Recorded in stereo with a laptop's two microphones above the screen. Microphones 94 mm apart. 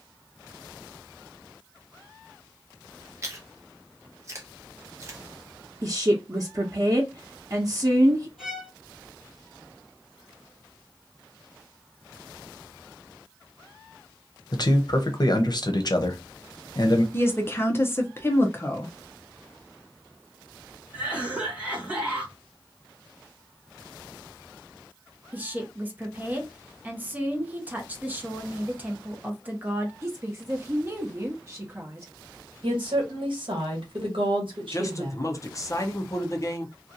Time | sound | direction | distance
3.2 | chewing | 35° right (ahead or behind) | 0.7 m
5.8 | a woman speaking | 40° right (ahead or behind) | 0.6 m
8.4 | a violin | centre (ahead or behind) | 1.5 m
14.5 | a man speaking | 50° left (ahead or behind) | 0.7 m
17.1 | a woman speaking | 25° left (ahead or behind) | 0.6 m
20.9 | a cough | 15° right (ahead or behind) | 1.4 m
25.3 | a woman speaking | 20° right (ahead or behind) | 0.6 m
30.0 | a woman speaking | 30° right (ahead or behind) | 0.6 m
32.6 | a woman speaking | 75° right (ahead or behind) | 1.3 m
34.7 | a man speaking | 35° left (ahead or behind) | 0.5 m